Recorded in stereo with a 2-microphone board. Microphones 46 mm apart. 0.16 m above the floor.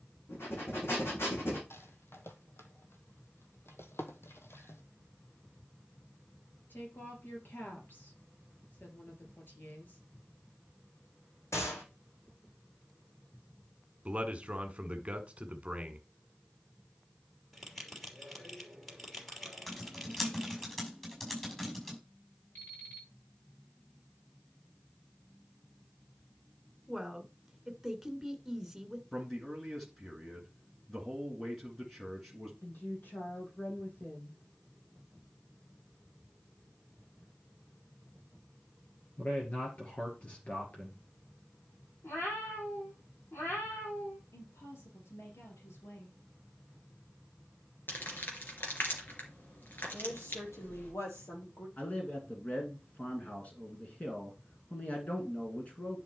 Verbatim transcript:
Take off your caps, said one of the portiers. Blood is drawn from the guts to the brain. Well, if they can be easy with... From the earliest period, the whole weight of the church was... And you, child, run within. But I had not the heart to stop him. Meow! Meow! Impossible to make out his way. There certainly was some... Gr I live at the red farmhouse over the hill, only I don't know which road...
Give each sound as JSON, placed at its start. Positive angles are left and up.
{"t": 0.3, "sound": "breathing", "side_deg": 60, "distance_m": 5.0}
{"t": 1.7, "sound": "a rattle", "side_deg": 60, "distance_m": 1.2}
{"t": 6.7, "sound": "a woman speaking", "side_deg": 45, "distance_m": 3.5}
{"t": 11.5, "sound": "a gunshot", "side_deg": 80, "distance_m": 2.5}
{"t": 14.1, "sound": "a man speaking", "side_deg": -30, "distance_m": 1.3}
{"t": 17.5, "sound": "a bell", "side_deg": 0, "distance_m": 3.0}
{"t": 19.7, "sound": "typing on a keyboard", "side_deg": 10, "distance_m": 5.5}
{"t": 22.6, "sound": "an alarm clock", "side_deg": 35, "distance_m": 8.0}
{"t": 26.9, "sound": "a woman speaking", "side_deg": -5, "distance_m": 1.8}
{"t": 29.1, "sound": "a man speaking", "side_deg": 5, "distance_m": 1.9}
{"t": 32.6, "sound": "a woman speaking", "side_deg": 45, "distance_m": 6.0}
{"t": 39.2, "sound": "a man speaking", "side_deg": 35, "distance_m": 2.5}
{"t": 42.0, "sound": "a cat meowing", "side_deg": 55, "distance_m": 3.0}
{"t": 44.3, "sound": "a woman speaking", "side_deg": 70, "distance_m": 4.0}
{"t": 47.9, "sound": "crumpling", "side_deg": 45, "distance_m": 3.0}
{"t": 49.9, "sound": "a woman speaking", "side_deg": 75, "distance_m": 4.0}
{"t": 51.8, "sound": "a man speaking", "side_deg": 30, "distance_m": 2.0}